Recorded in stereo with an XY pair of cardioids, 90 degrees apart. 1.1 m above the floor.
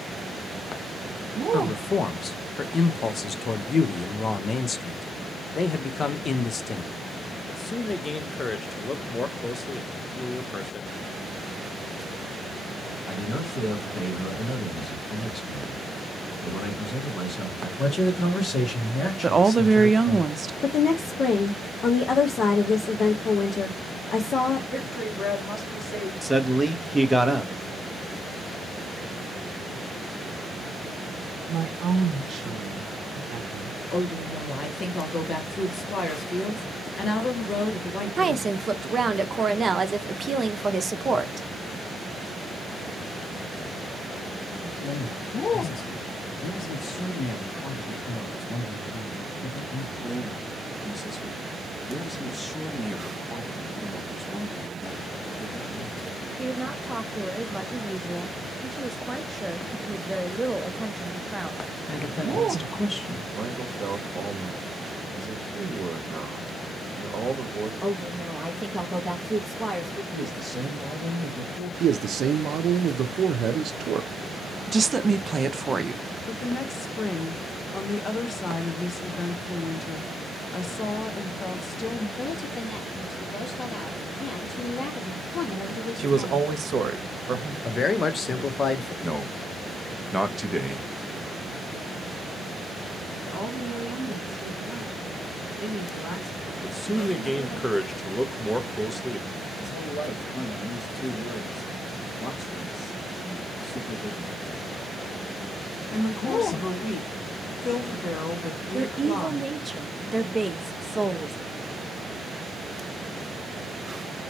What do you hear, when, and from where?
1.5 s a man speaking: 50° left, 0.6 m
7.5 s a man speaking: 35° left, 0.6 m
13.1 s a man speaking: 60° left, 1.7 m
17.8 s a man speaking: 55° left, 1.3 m
19.2 s a woman speaking: 30° right, 0.6 m
20.6 s a woman speaking: 55° left, 0.7 m
24.7 s a woman speaking: 30° left, 1.9 m
26.2 s a man speaking: straight ahead, 0.8 m
31.5 s a woman speaking: 55° right, 0.7 m
33.9 s a woman speaking: 60° left, 1.6 m
38.2 s a woman speaking: 40° right, 0.7 m
44.6 s a man speaking: 55° left, 1.3 m
49.8 s a man speaking: 20° left, 1.6 m
56.4 s a woman speaking: 5° right, 0.5 m
61.9 s a woman speaking: 30° left, 0.9 m
63.3 s a man speaking: 50° right, 1.0 m
67.8 s a woman speaking: straight ahead, 0.9 m
70.1 s a man speaking: 10° left, 1.5 m
71.8 s a man speaking: 65° right, 0.5 m
74.7 s a woman speaking: 35° right, 0.6 m
76.3 s a woman speaking: 50° left, 0.8 m
82.2 s a woman speaking: 50° left, 1.5 m
86.0 s a man speaking: 55° right, 0.9 m
87.6 s a man speaking: 45° left, 0.7 m
89.0 s a man speaking: straight ahead, 0.8 m
93.2 s a woman speaking: 25° left, 2.0 m
96.6 s a man speaking: 10° left, 0.7 m
99.6 s a man speaking: 50° left, 1.2 m
105.9 s a woman speaking: 55° left, 1.5 m
108.7 s a woman speaking: 20° right, 0.8 m